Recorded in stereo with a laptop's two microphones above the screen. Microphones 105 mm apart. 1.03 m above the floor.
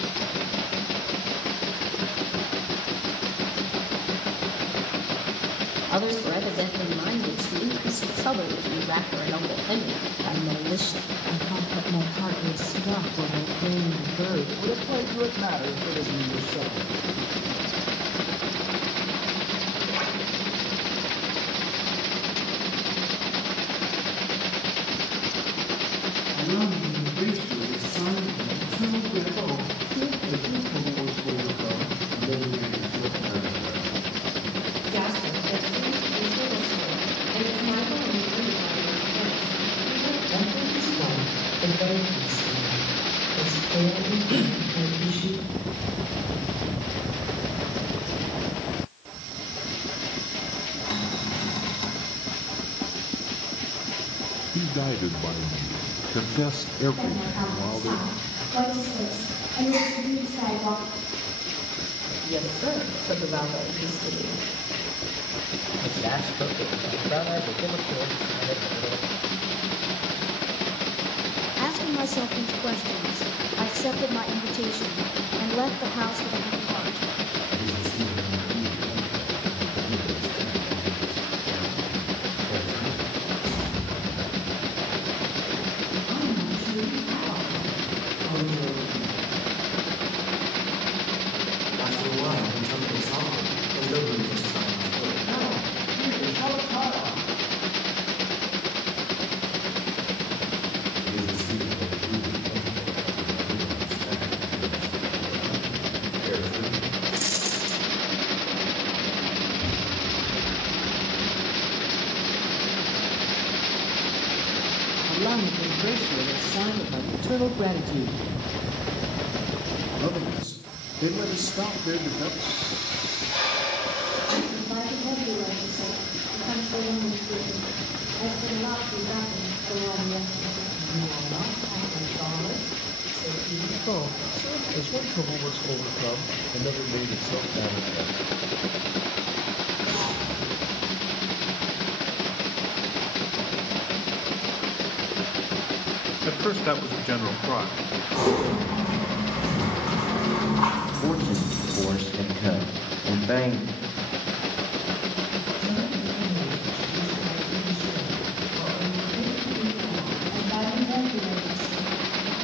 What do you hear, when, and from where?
5.9 s a woman speaking: 45° right (ahead or behind), 1.1 m
11.3 s a woman speaking: 25° left (ahead or behind), 0.8 m
14.6 s a man speaking: 75° right (ahead or behind), 1.4 m
19.9 s a drawer: 80° right, 6.5 m
26.3 s a man speaking: 85° right, 7.5 m
29.4 s a man speaking: 55° right (ahead or behind), 1.9 m
34.9 s a woman speaking: 70° right (ahead or behind), 4 m
40.3 s a woman speaking: 20° right (ahead or behind), 4 m
44.3 s throat clearing: 55° right (ahead or behind), 0.9 m
50.9 s a cupboard door: 50° left (ahead or behind), 1.4 m
54.5 s a man speaking: 40° left (ahead or behind), 0.5 m
57.0 s a woman speaking: 85° right, 7 m
59.7 s a gasp: 85° right, 4.5 m
62.2 s a woman speaking: 20° right (ahead or behind), 1.6 m
65.8 s a man speaking: 20° left (ahead or behind), 0.9 m
71.6 s a woman speaking: 5° left (ahead or behind), 0.8 m
77.5 s a man speaking: 75° right (ahead or behind), 3.5 m
83.4 s an explosion: 85° right, 6.5 m
86.1 s a woman speaking: 60° right (ahead or behind), 6 m
91.8 s a man speaking: 25° right (ahead or behind), 4 m
95.2 s a man speaking: 55° right (ahead or behind), 7 m
101.0 s a man speaking: 20° right (ahead or behind), 3.5 m
107.2 s a dropped coin: 25° right (ahead or behind), 0.8 m
109.6 s a bird: 85° right, 7 m
115.1 s a man speaking: 45° right (ahead or behind), 1.0 m
120.0 s a man speaking: 40° right (ahead or behind), 1.1 m
122.4 s a pop: 65° right (ahead or behind), 6 m
124.5 s a woman speaking: 60° right (ahead or behind), 2.5 m
130.7 s a woman speaking: 45° right (ahead or behind), 3.5 m
133.9 s a man speaking: 60° left (ahead or behind), 0.7 m
139.8 s an explosion: 55° right (ahead or behind), 0.6 m
146.2 s a man speaking: 15° left (ahead or behind), 0.8 m
148.2 s a zipper: 40° right (ahead or behind), 6.5 m
151.0 s a man speaking: 15° left (ahead or behind), 1.0 m
155.6 s a woman speaking: 80° right, 4 m
160.3 s a woman speaking: 60° right (ahead or behind), 5 m